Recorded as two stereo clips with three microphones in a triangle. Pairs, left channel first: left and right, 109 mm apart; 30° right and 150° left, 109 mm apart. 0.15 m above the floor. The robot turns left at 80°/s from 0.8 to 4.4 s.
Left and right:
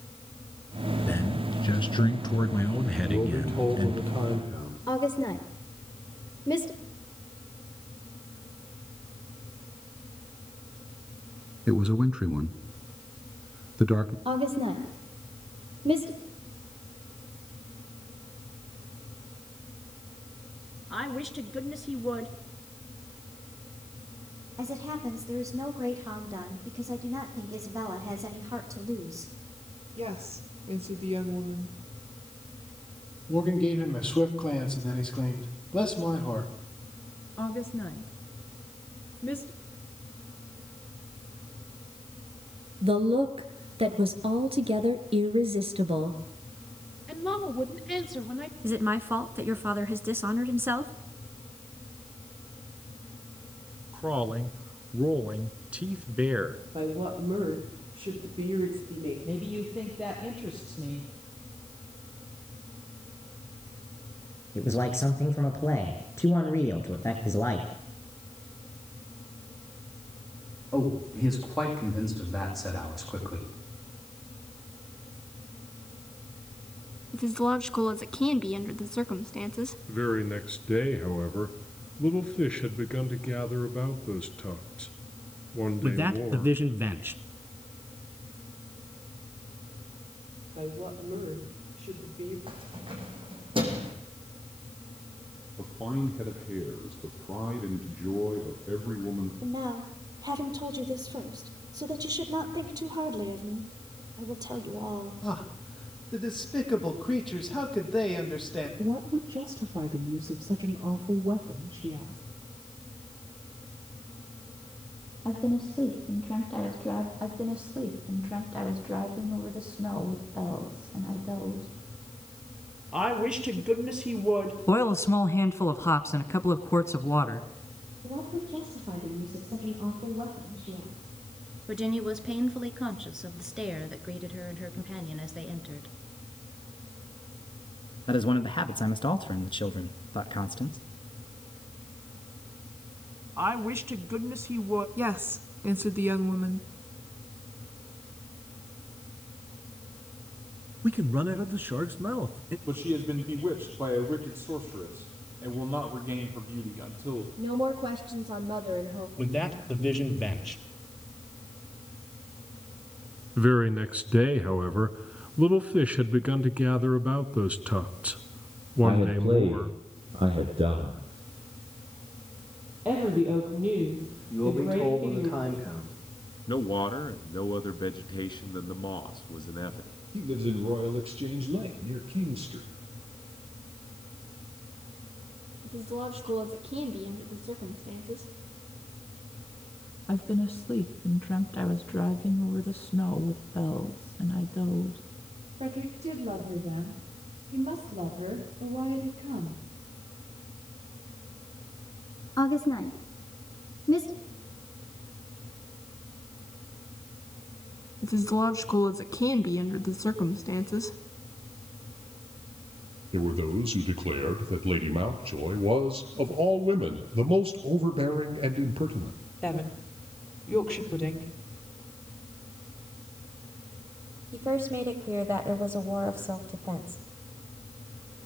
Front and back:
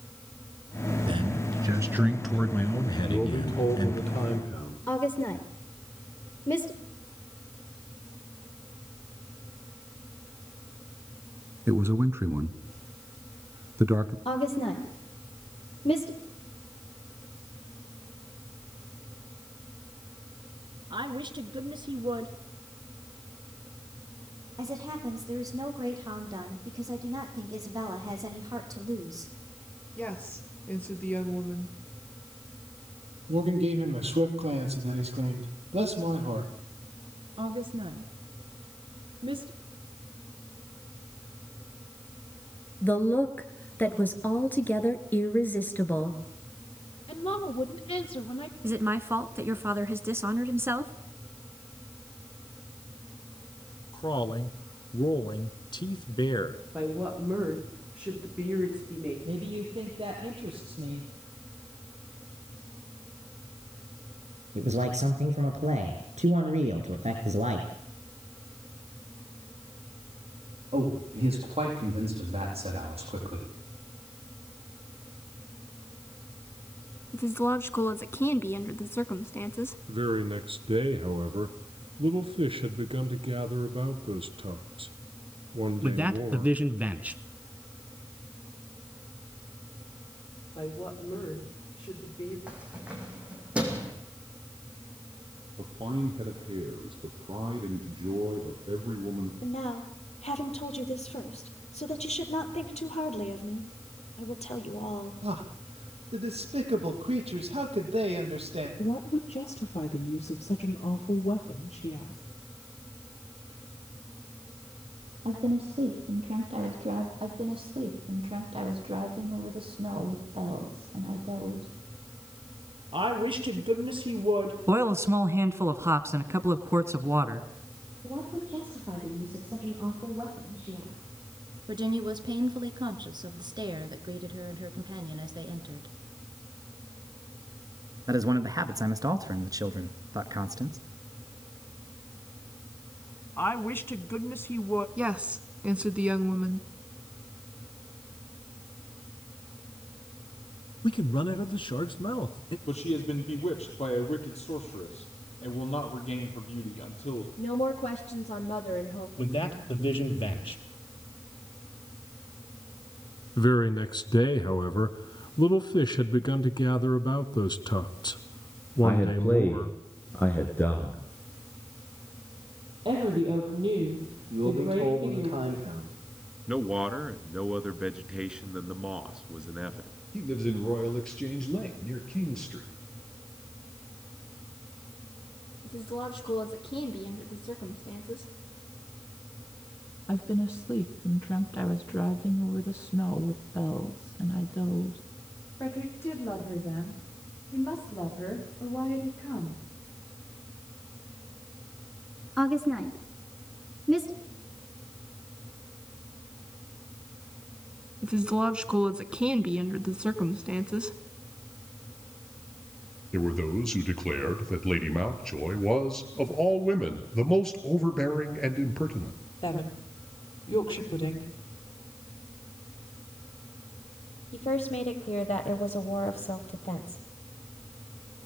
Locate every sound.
1.1 s a man speaking: 155° left, 2.0 m; by 4.0 s 80° right, 2.0 m
3.0 s a man speaking: 60° left, 5 m; by 4.8 s 50° right, 5 m
4.9 s a woman speaking: 30° left, 2.5 m
11.7 s a man speaking: 165° right, 1.4 m
14.2 s a woman speaking: 60° right, 4.5 m
20.9 s a woman speaking: straight behind, 1.6 m
24.6 s a woman speaking: 150° right, 5.5 m
30.0 s a woman speaking: 105° right, 3.5 m
33.3 s a man speaking: 170° left, 5 m
37.4 s a woman speaking: 160° left, 2 m
42.8 s a woman speaking: 100° right, 2.5 m
47.1 s a woman speaking: straight ahead, 2.5 m
48.6 s a woman speaking: 150° right, 1.5 m
53.9 s a man speaking: 15° right, 1.5 m
56.7 s a woman speaking: 130° right, 8 m
59.2 s a man speaking: 170° right, 4.5 m
64.5 s a man speaking: 160° left, 6.5 m
70.7 s a man speaking: straight behind, 9.5 m
77.1 s a woman speaking: 15° left, 1.1 m
79.9 s a man speaking: 170° left, 2 m
85.8 s a man speaking: 145° right, 1.2 m
90.5 s a woman speaking: 80° right, 9.5 m
92.5 s keys jangling: 130° right, 5.5 m
95.6 s a man speaking: 170° right, 3 m
99.4 s a woman speaking: 35° right, 4 m
105.2 s a man speaking: straight behind, 5.5 m
108.8 s a woman speaking: 45° right, 3 m
115.2 s a woman speaking: 175° left, 6 m
117.2 s a woman speaking: 170° right, 5.5 m
122.9 s a woman speaking: 170° right, 4 m
124.7 s a man speaking: 120° left, 1.5 m
128.0 s a woman speaking: 135° right, 7 m
131.7 s a woman speaking: 175° right, 2.5 m
138.1 s a man speaking: 105° left, 1.6 m
143.4 s a woman speaking: 65° right, 1.3 m
145.0 s a woman speaking: 140° right, 1.2 m
150.8 s a man speaking: 25° right, 1.7 m
152.7 s a man speaking: 20° right, 3.5 m
157.4 s a woman speaking: 45° right, 4 m
159.2 s a man speaking: 5° left, 4 m
163.4 s a man speaking: 15° right, 1.4 m
168.8 s a man speaking: 100° right, 2.5 m
172.8 s a woman speaking: 165° right, 5 m
174.3 s a man speaking: straight behind, 6 m
176.5 s a man speaking: 70° left, 1.6 m
180.1 s a man speaking: 110° right, 3.5 m
185.6 s a woman speaking: 70° right, 6 m
190.1 s a woman speaking: 25° left, 1.5 m
195.6 s a woman speaking: 100° right, 9.5 m
202.4 s a woman speaking: 60° left, 2.0 m
208.0 s a woman speaking: 80° left, 1.4 m
213.1 s a man speaking: 115° right, 3 m
219.4 s a woman speaking: 10° left, 4 m
224.3 s a woman speaking: 20° right, 4 m